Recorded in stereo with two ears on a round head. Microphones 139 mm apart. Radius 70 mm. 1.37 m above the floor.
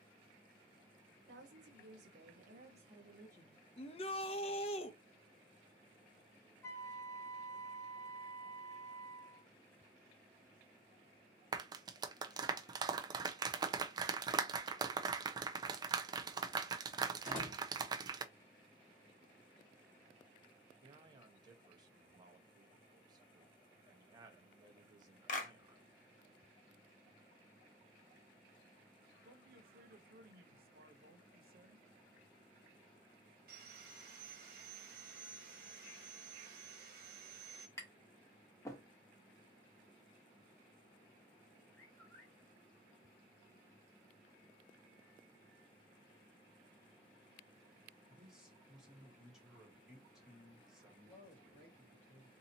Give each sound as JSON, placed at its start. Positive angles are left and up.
{"t": 1.3, "sound": "a woman speaking", "side_deg": -80, "distance_m": 1.2}
{"t": 3.8, "sound": "a shout", "side_deg": 40, "distance_m": 0.6}
{"t": 6.6, "sound": "a flute", "side_deg": 15, "distance_m": 0.6}
{"t": 11.5, "sound": "a clap", "side_deg": -25, "distance_m": 0.5}
{"t": 17.2, "sound": "a door slam", "side_deg": 25, "distance_m": 2.0}
{"t": 20.8, "sound": "a man speaking", "side_deg": -25, "distance_m": 1.0}
{"t": 25.3, "sound": "a clap", "side_deg": 50, "distance_m": 1.1}
{"t": 29.2, "sound": "a man speaking", "side_deg": -65, "distance_m": 0.7}
{"t": 33.5, "sound": "sawing", "side_deg": -70, "distance_m": 1.3}
{"t": 37.8, "sound": "tapping", "side_deg": 20, "distance_m": 1.0}
{"t": 41.8, "sound": "a bird", "side_deg": 10, "distance_m": 2.0}
{"t": 48.1, "sound": "a man speaking", "side_deg": -5, "distance_m": 2.5}
{"t": 50.9, "sound": "a man speaking", "side_deg": 15, "distance_m": 2.5}